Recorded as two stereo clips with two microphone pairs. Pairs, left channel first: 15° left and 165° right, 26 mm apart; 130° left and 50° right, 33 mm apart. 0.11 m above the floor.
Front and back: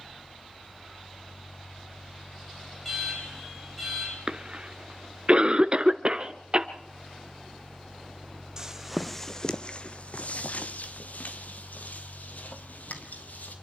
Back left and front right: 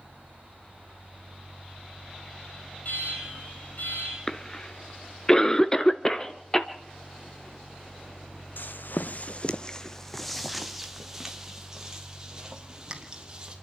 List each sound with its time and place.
2.9 s an alarm: 100° left, 5.5 m
4.3 s a cough: straight behind, 1.4 m
8.6 s footsteps: 125° left, 1.3 m; by 13.5 s 15° left, 5.5 m